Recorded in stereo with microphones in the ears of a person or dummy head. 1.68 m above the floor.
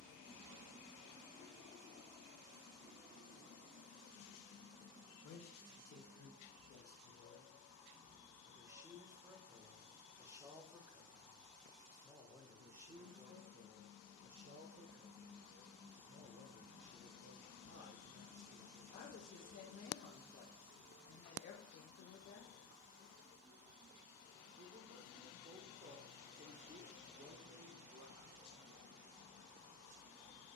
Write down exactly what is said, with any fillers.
Wait to take root against the Lord, with a shoe for a pillow, a shawl for covering. No wonder the shoe for a pillow, a shawl for covering. No wonder the shoe for a pillow. I was just that man on the plane, and had everything to look at. It was a full coat, and she was going to be black.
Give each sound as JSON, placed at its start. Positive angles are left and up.
{"t": 5.2, "sound": "a man speaking", "side_deg": 75, "distance_m": 2.5}
{"t": 8.4, "sound": "a man speaking", "side_deg": -15, "distance_m": 0.6}
{"t": 12.5, "sound": "a man speaking", "side_deg": -70, "distance_m": 0.7}
{"t": 18.9, "sound": "a woman speaking", "side_deg": 55, "distance_m": 0.8}
{"t": 24.6, "sound": "a man speaking", "side_deg": -30, "distance_m": 0.7}